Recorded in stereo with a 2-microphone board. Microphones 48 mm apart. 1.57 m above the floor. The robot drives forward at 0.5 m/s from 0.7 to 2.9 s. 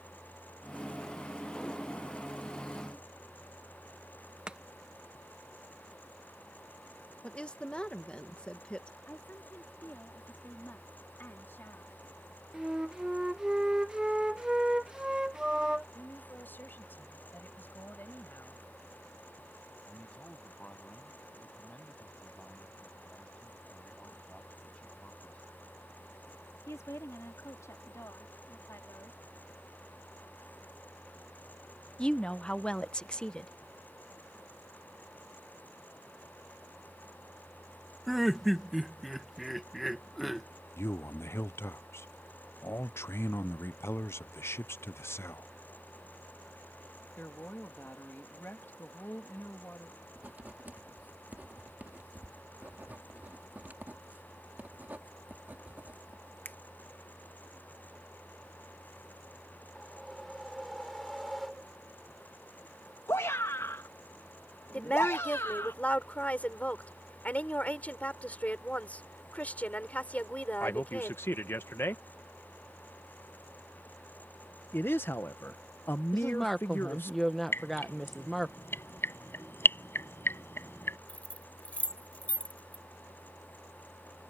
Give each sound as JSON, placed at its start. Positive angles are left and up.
{"t": 4.5, "sound": "chopping", "side_deg": -20}
{"t": 7.2, "sound": "a woman speaking", "side_deg": 20}
{"t": 9.1, "sound": "a woman speaking", "side_deg": 45}
{"t": 12.5, "sound": "a flute", "side_deg": -10}
{"t": 15.9, "sound": "a woman speaking", "side_deg": 45}
{"t": 19.9, "sound": "a man speaking", "side_deg": 25}
{"t": 26.7, "sound": "a woman speaking", "side_deg": 80}
{"t": 32.0, "sound": "a woman speaking", "side_deg": 15}
{"t": 38.1, "sound": "laughter", "side_deg": -5}
{"t": 40.8, "sound": "a man speaking", "side_deg": 60}
{"t": 47.2, "sound": "a woman speaking", "side_deg": 45}
{"t": 50.1, "sound": "writing", "side_deg": -40}
{"t": 56.5, "sound": "a finger snap", "side_deg": 45}
{"t": 59.8, "sound": "a whoosh", "side_deg": 0}
{"t": 63.1, "sound": "a shout", "side_deg": 90}
{"t": 64.7, "sound": "a woman speaking", "side_deg": 30}
{"t": 70.6, "sound": "a man speaking", "side_deg": 55}
{"t": 74.7, "sound": "a man speaking", "side_deg": 50}
{"t": 76.1, "sound": "a woman speaking", "side_deg": 5}
{"t": 77.5, "sound": "dripping", "side_deg": 55}
{"t": 81.1, "sound": "keys jangling", "side_deg": 25}